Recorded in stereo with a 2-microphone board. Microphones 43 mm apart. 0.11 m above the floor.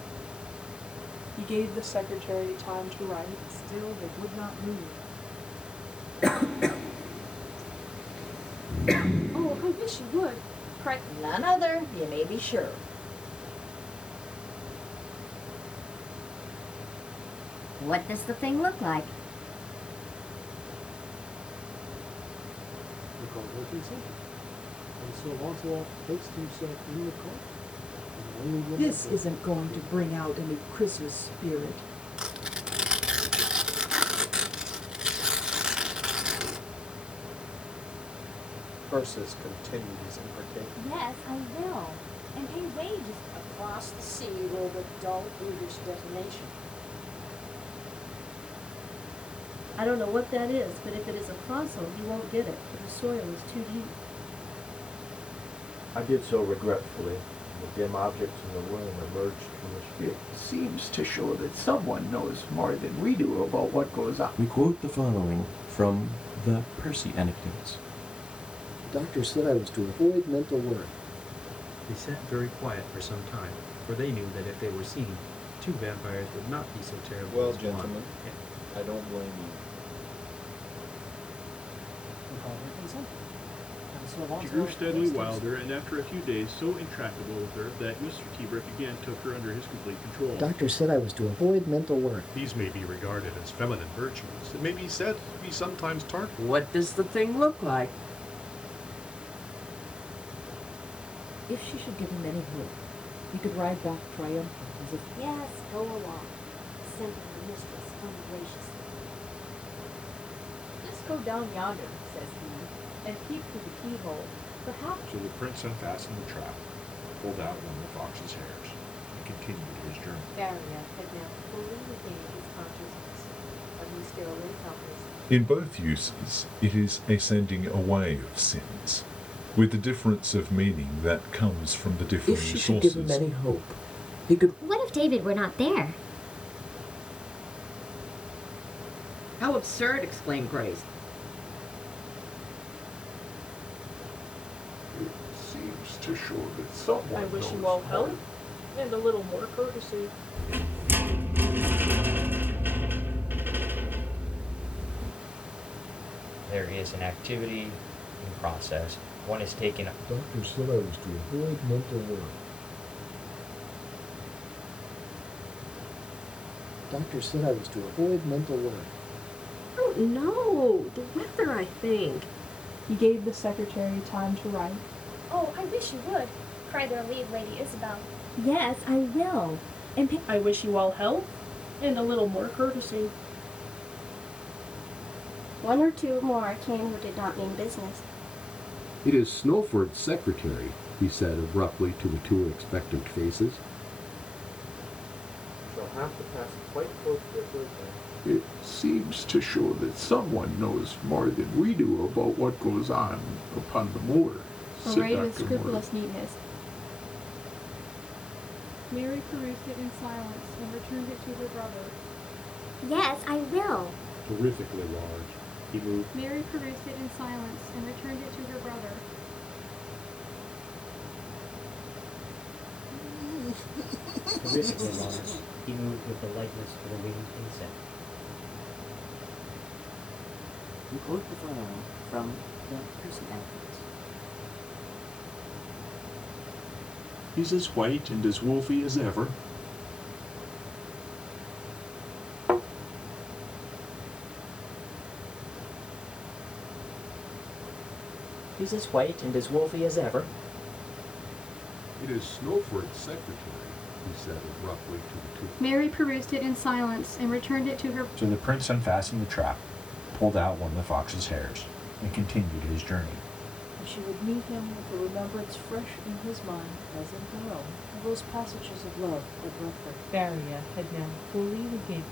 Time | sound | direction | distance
1.4 | a woman speaking | centre (ahead or behind) | 3.5 m
3.5 | a woman speaking | 15° left (ahead or behind) | 5.5 m
6.2 | a cough | 10° left (ahead or behind) | 1.5 m
9.3 | a woman speaking | centre (ahead or behind) | 3 m
11.1 | a woman speaking | 30° left (ahead or behind) | 2.5 m
17.8 | a woman speaking | 40° left (ahead or behind) | 1.6 m
23.2 | a man speaking | 10° left (ahead or behind) | 2.5 m
28.8 | a woman speaking | 45° left (ahead or behind) | 3.5 m
32.2 | tearing paper | 15° right (ahead or behind) | 0.5 m
38.9 | a man speaking | 15° left (ahead or behind) | 4 m
40.8 | a woman speaking | 15° left (ahead or behind) | 3 m
43.3 | a woman speaking | 10° left (ahead or behind) | 4.5 m
49.8 | a woman speaking | 30° right (ahead or behind) | 1.9 m
56.0 | a man speaking | 35° left (ahead or behind) | 3 m
60.0 | a man speaking | 35° left (ahead or behind) | 3.5 m
64.4 | a man speaking | 20° left (ahead or behind) | 1.8 m
68.9 | a man speaking | centre (ahead or behind) | 1.7 m
71.9 | a man speaking | 10° left (ahead or behind) | 1.6 m
77.3 | a man speaking | 30° right (ahead or behind) | 2.5 m
82.3 | a man speaking | centre (ahead or behind) | 4 m
84.4 | a man speaking | 25° right (ahead or behind) | 1.4 m
90.3 | a man speaking | 20° right (ahead or behind) | 1.1 m
92.3 | a man speaking | 20° left (ahead or behind) | 1.1 m
96.4 | a woman speaking | 10° left (ahead or behind) | 1.7 m
101.5 | a woman speaking | 40° left (ahead or behind) | 3 m
105.2 | a woman speaking | 25° left (ahead or behind) | 3.5 m
110.7 | a woman speaking | 5° right (ahead or behind) | 3 m
115.1 | a man speaking | 15° right (ahead or behind) | 1.9 m
120.4 | a woman speaking | 10° left (ahead or behind) | 4.5 m
125.3 | a man speaking | 25° right (ahead or behind) | 1.5 m
132.3 | a woman speaking | 15° left (ahead or behind) | 5 m
134.6 | a woman speaking | 5° right (ahead or behind) | 1.2 m
139.4 | a woman speaking | 30° left (ahead or behind) | 1.4 m
144.9 | a man speaking | 25° left (ahead or behind) | 5.5 m
147.2 | a woman speaking | 25° left (ahead or behind) | 3 m
150.4 | a rattle | 50° right (ahead or behind) | 0.7 m
156.5 | a man speaking | 30° right (ahead or behind) | 3 m
160.0 | a man speaking | 45° right (ahead or behind) | 2.5 m
166.8 | a man speaking | 15° right (ahead or behind) | 2 m
169.8 | a woman speaking | 20° left (ahead or behind) | 1.1 m
172.9 | a woman speaking | 5° right (ahead or behind) | 2.5 m
175.3 | a woman speaking | 30° right (ahead or behind) | 3 m
178.4 | a woman speaking | 50° left (ahead or behind) | 2 m
180.3 | a woman speaking | 40° right (ahead or behind) | 2.5 m
185.6 | a woman speaking | 15° left (ahead or behind) | 4.5 m
189.1 | a man speaking | 35° left (ahead or behind) | 1.4 m
195.6 | a man speaking | 45° left (ahead or behind) | 5 m
198.2 | a man speaking | centre (ahead or behind) | 4 m
204.8 | a woman speaking | centre (ahead or behind) | 2.5 m
208.9 | a woman speaking | 10° right (ahead or behind) | 2.5 m
212.8 | a woman speaking | 15° left (ahead or behind) | 1.1 m
214.2 | a man speaking | 45° right (ahead or behind) | 2.5 m
216.1 | a woman speaking | 25° right (ahead or behind) | 1.7 m
222.9 | laughter | 25° left (ahead or behind) | 4 m
224.4 | a man speaking | 35° left (ahead or behind) | 1.7 m
230.9 | a man speaking | 30° left (ahead or behind) | 5 m
237.4 | a man speaking | 10° right (ahead or behind) | 3.5 m
242.5 | a thud | 20° right (ahead or behind) | 2.5 m
248.6 | a man speaking | 25° left (ahead or behind) | 4.5 m
252.0 | a man speaking | 25° left (ahead or behind) | 1.4 m
255.6 | a woman speaking | 25° left (ahead or behind) | 1.6 m
258.2 | a man speaking | centre (ahead or behind) | 4 m
263.8 | a woman speaking | 5° right (ahead or behind) | 3 m
270.1 | a woman speaking | 40° right (ahead or behind) | 2 m